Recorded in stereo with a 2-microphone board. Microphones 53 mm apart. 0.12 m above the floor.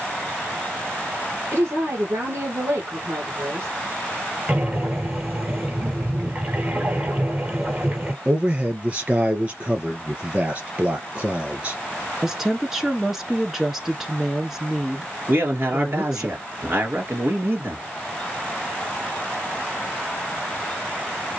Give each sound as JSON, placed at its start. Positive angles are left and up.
{"t": 1.5, "sound": "a woman speaking", "side_deg": -45, "distance_m": 2.5}
{"t": 4.5, "sound": "breathing", "side_deg": -30, "distance_m": 1.5}
{"t": 8.2, "sound": "a man speaking", "side_deg": -25, "distance_m": 2.5}
{"t": 12.2, "sound": "a woman speaking", "side_deg": -10, "distance_m": 1.1}
{"t": 15.3, "sound": "a man speaking", "side_deg": -45, "distance_m": 2.5}